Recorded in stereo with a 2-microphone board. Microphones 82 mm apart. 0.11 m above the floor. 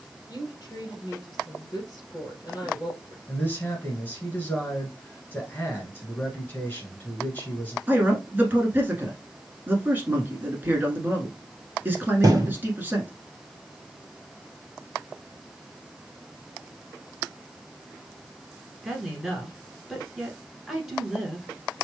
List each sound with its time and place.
0.3 s a woman speaking: 40° left (ahead or behind), 1.9 m
3.3 s a man speaking: 20° left (ahead or behind), 1.5 m
7.9 s a man speaking: 25° right (ahead or behind), 1.2 m
12.2 s a thud: 45° right (ahead or behind), 1.1 m
18.8 s a woman speaking: 5° right (ahead or behind), 1.2 m